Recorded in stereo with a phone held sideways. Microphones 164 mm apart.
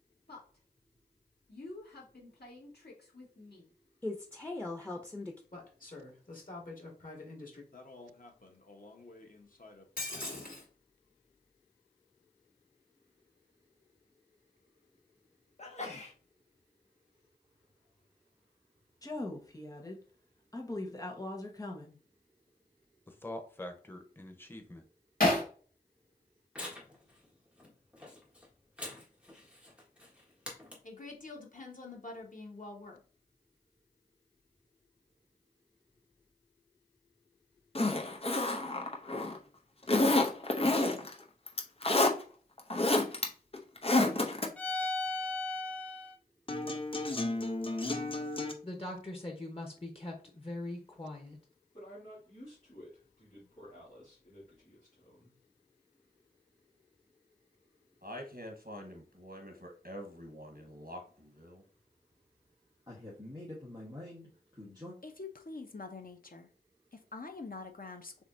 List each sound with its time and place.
0.3 s a woman speaking: 75° left (ahead or behind), 2 m
4.0 s a woman speaking: 10° left (ahead or behind), 0.5 m
5.5 s a man speaking: 60° left (ahead or behind), 1.9 m
7.7 s a man speaking: 60° left (ahead or behind), 1.0 m
10.0 s breaking glass: 60° left (ahead or behind), 3.5 m
15.6 s a sneeze: 45° left (ahead or behind), 1.1 m
19.0 s a woman speaking: 20° left (ahead or behind), 1.2 m
23.1 s a man speaking: 15° left (ahead or behind), 0.8 m
25.2 s hammering: 60° left (ahead or behind), 1.8 m
26.6 s tearing paper: 5° right (ahead or behind), 1.6 m
30.8 s a woman speaking: 50° left (ahead or behind), 1.1 m
37.8 s a zipper: 35° left (ahead or behind), 0.7 m
44.6 s a violin: 10° left (ahead or behind), 0.5 m
46.5 s a guitar: 35° left (ahead or behind), 0.6 m
48.6 s a woman speaking: 35° left (ahead or behind), 0.9 m
51.7 s a man speaking: 50° left (ahead or behind), 2.5 m
58.0 s a man speaking: 65° right (ahead or behind), 1.1 m
62.9 s a man speaking: 25° right (ahead or behind), 1.2 m
65.0 s a woman speaking: 60° left (ahead or behind), 0.8 m